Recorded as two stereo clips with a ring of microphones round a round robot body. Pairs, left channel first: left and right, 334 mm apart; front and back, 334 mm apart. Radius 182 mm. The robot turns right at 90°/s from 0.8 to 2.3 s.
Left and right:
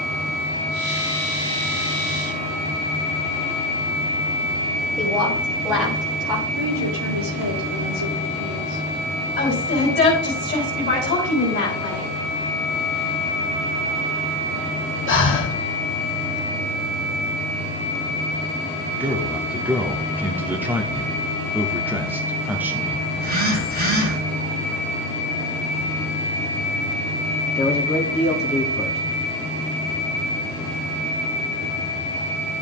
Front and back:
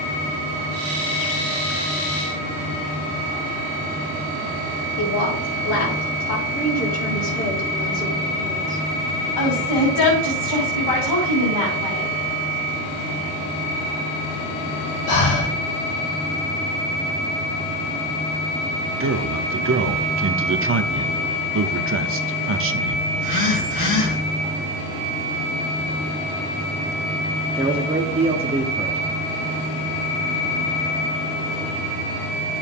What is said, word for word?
He walked, laughed, talked. Ranger turned his head to the uncertain fields. Oh, Sid, don't distress me by talking in that way. Girl after girl came to the tribune, overdressed, fashioning. There was a great deal to do first.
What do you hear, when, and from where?
5.0 s a woman speaking: 5° right, 3 m
6.5 s a woman speaking: 65° right, 6.5 m
9.4 s a woman speaking: 30° left, 3 m
15.1 s breathing: 35° left, 1.8 m
19.0 s a man speaking: 170° right, 0.9 m
23.1 s a phone buzzing: 25° right, 3.5 m
27.5 s a man speaking: 135° left, 1.0 m